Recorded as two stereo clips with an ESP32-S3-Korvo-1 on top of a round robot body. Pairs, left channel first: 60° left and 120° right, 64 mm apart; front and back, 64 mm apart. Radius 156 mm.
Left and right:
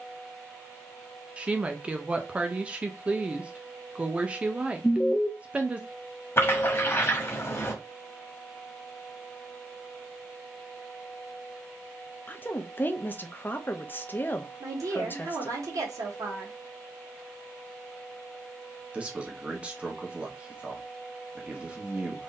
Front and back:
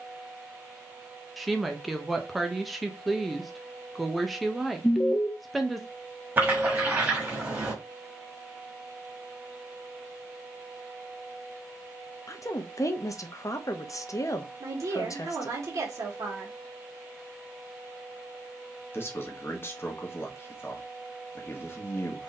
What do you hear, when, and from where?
1.4 s a woman speaking: 90° right, 0.9 m
4.8 s an alarm: 5° left, 0.8 m
6.4 s a splash: 115° left, 1.1 m
12.3 s a woman speaking: 10° left, 0.9 m
14.6 s a woman speaking: 145° right, 2 m
18.9 s a man speaking: 50° right, 1.4 m